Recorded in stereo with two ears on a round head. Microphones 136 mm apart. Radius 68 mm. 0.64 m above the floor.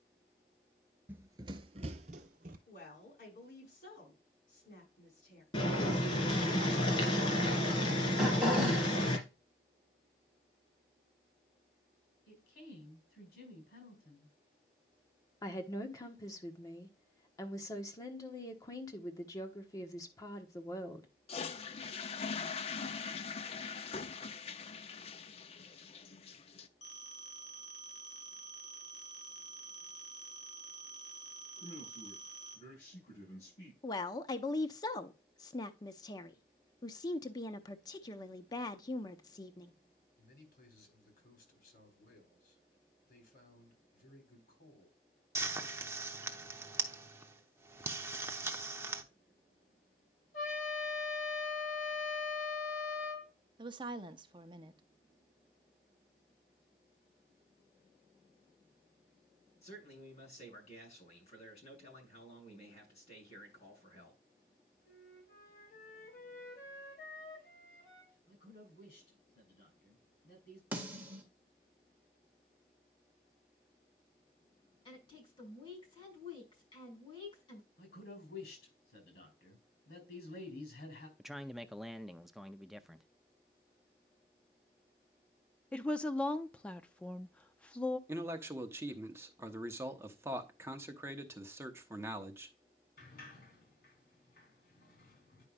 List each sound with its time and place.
1.1 s running footsteps: 10° right (ahead or behind), 0.6 m; by 2.6 s 60° right (ahead or behind), 1.1 m
2.7 s a woman speaking: 55° left (ahead or behind), 5 m
5.5 s boiling: 35° left (ahead or behind), 2 m
8.2 s throat clearing: centre (ahead or behind), 3.5 m
12.3 s a woman speaking: 70° left (ahead or behind), 4.5 m
15.4 s a woman speaking: 25° left (ahead or behind), 1.2 m
21.3 s a toilet flushing: 40° left (ahead or behind), 0.6 m
26.8 s a phone ringing: 75° left (ahead or behind), 2 m
31.6 s a man speaking: 45° left (ahead or behind), 7 m
33.8 s a woman speaking: 25° left (ahead or behind), 0.8 m
40.2 s a man speaking: 65° left (ahead or behind), 4 m
45.4 s frying: 15° right (ahead or behind), 0.8 m
50.3 s a trumpet: 55° left (ahead or behind), 6.5 m
53.6 s a woman speaking: 30° right (ahead or behind), 0.7 m
59.6 s a man speaking: 45° left (ahead or behind), 6.5 m
64.8 s a flute: 60° left (ahead or behind), 5.5 m
68.3 s a man speaking: 70° left (ahead or behind), 6.5 m
70.7 s a snare drum: 10° right (ahead or behind), 2.0 m
74.8 s a woman speaking: 35° left (ahead or behind), 5.5 m
77.8 s a man speaking: 70° left (ahead or behind), 4 m
81.2 s a man speaking: centre (ahead or behind), 0.5 m
85.7 s a woman speaking: 10° left (ahead or behind), 0.5 m
88.1 s a man speaking: 15° right (ahead or behind), 1.0 m
93.0 s a sliding door: 65° left (ahead or behind), 3 m